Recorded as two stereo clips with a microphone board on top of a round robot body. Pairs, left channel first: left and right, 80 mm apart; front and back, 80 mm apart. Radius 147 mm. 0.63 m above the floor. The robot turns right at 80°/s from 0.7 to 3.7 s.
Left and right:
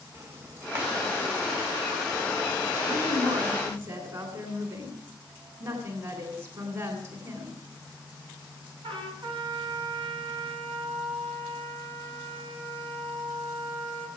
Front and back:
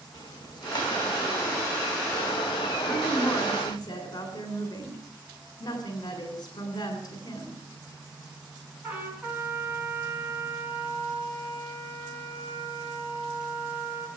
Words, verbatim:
Nothing more has been said about their moving. Nothing, that is, from them to him.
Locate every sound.
0.1 s ticking: 35° right, 2.5 m; by 3.9 s 155° right, 2.5 m
2.9 s a woman speaking: 115° right, 3.5 m; by 7.6 s 45° right, 3.5 m
8.8 s a trumpet: 110° right, 6.5 m